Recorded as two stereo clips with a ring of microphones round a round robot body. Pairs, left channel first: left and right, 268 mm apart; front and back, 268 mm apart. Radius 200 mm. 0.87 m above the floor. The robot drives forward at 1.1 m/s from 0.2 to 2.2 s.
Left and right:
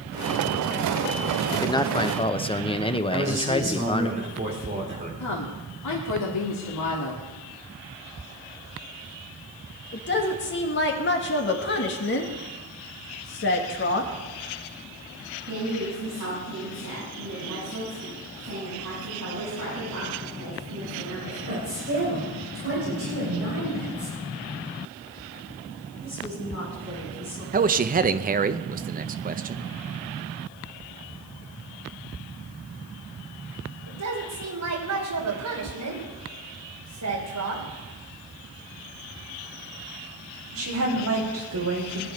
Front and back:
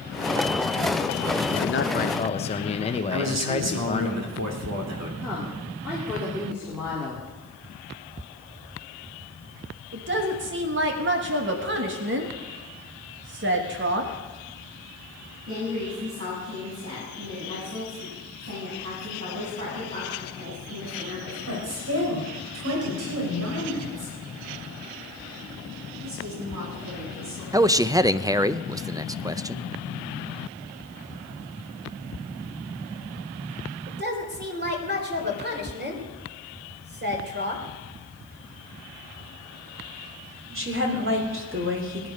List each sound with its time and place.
1.5 s a man speaking: 15° left, 1.4 m; by 4.1 s 40° left, 1.0 m
3.1 s a man speaking: 160° right, 2.5 m
5.2 s a woman speaking: 95° left, 1.8 m
9.9 s a woman speaking: 135° left, 1.3 m
15.5 s a woman speaking: 145° right, 9 m
21.4 s a woman speaking: 155° right, 4 m
26.0 s a woman speaking: 170° right, 9.5 m
27.5 s a man speaking: 110° right, 0.6 m
33.9 s a woman speaking: 130° right, 3 m
40.5 s a woman speaking: 140° right, 3 m